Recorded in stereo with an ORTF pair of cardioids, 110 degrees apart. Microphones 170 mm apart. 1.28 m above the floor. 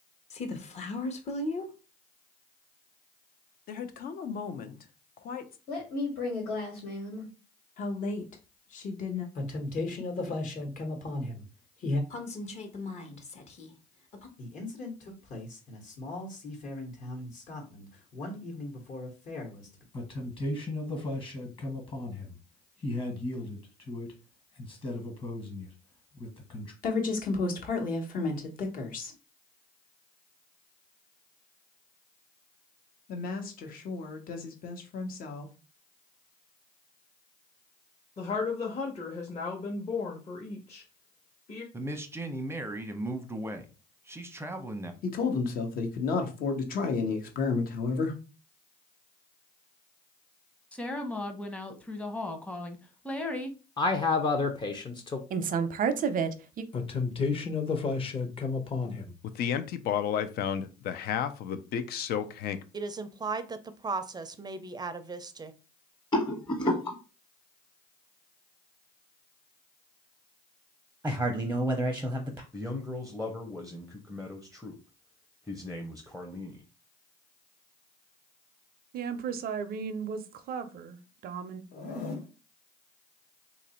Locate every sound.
0.3 s a woman speaking: 40° left, 1.0 m
3.7 s a woman speaking: 60° left, 0.7 m
5.7 s a woman speaking: 70° left, 1.6 m
7.8 s a woman speaking: 50° left, 0.9 m
9.3 s a man speaking: 50° left, 1.4 m
12.1 s a woman speaking: 40° left, 1.1 m
14.4 s a man speaking: 50° left, 1.3 m
19.9 s a man speaking: 30° left, 1.6 m
26.8 s a woman speaking: 55° left, 1.2 m
33.1 s a woman speaking: 60° left, 1.1 m
38.2 s a woman speaking: 35° left, 1.1 m
41.7 s a man speaking: 15° right, 0.7 m
45.0 s a man speaking: 60° left, 1.1 m
50.7 s a woman speaking: 5° left, 0.8 m
53.8 s a man speaking: 25° left, 0.6 m
55.3 s a woman speaking: 55° right, 0.6 m
56.7 s a man speaking: 35° left, 0.9 m
59.2 s a man speaking: 70° left, 0.6 m
62.7 s a woman speaking: 25° right, 0.5 m
66.1 s a rattle: 25° left, 1.4 m
71.0 s a man speaking: 10° right, 0.6 m
72.5 s a man speaking: 5° left, 0.7 m
78.9 s a woman speaking: 60° right, 0.5 m
81.7 s a zipper: 65° left, 1.5 m